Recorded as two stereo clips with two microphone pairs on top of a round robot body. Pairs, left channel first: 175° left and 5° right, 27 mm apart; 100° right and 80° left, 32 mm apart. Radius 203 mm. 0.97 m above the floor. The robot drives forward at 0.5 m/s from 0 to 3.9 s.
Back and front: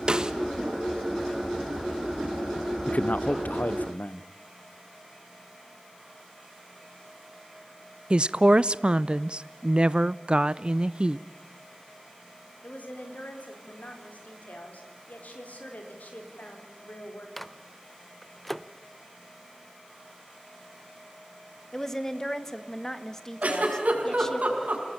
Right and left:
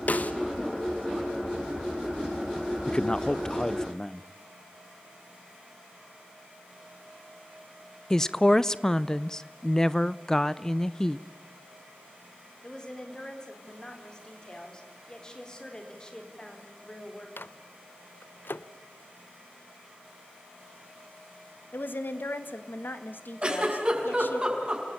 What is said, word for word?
We could not hope to hide from them. His correspondence never got in a heat. It was an endurance of monotonous details, yet she asserted that she had found real work. It was an endurance of monotonous details, yet she had...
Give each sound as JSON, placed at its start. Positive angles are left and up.
{"t": 0.1, "sound": "a snare drum", "azimuth_deg": -55, "distance_m": 1.7}
{"t": 2.9, "sound": "a man speaking", "azimuth_deg": -160, "distance_m": 0.6}
{"t": 8.1, "sound": "a woman speaking", "azimuth_deg": -15, "distance_m": 0.8}
{"t": 12.6, "sound": "a woman speaking", "azimuth_deg": -165, "distance_m": 4.0}
{"t": 17.4, "sound": "a microwave", "azimuth_deg": -95, "distance_m": 0.7}
{"t": 21.7, "sound": "a woman speaking", "azimuth_deg": -105, "distance_m": 2.0}
{"t": 23.4, "sound": "a giggle", "azimuth_deg": 25, "distance_m": 6.0}